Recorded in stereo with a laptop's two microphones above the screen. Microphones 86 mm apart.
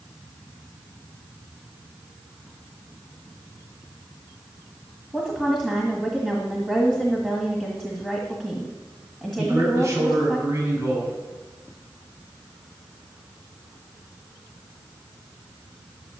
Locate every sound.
5.1 s a woman speaking: 10° right (ahead or behind), 1.6 m
9.4 s a man speaking: 35° right (ahead or behind), 6.5 m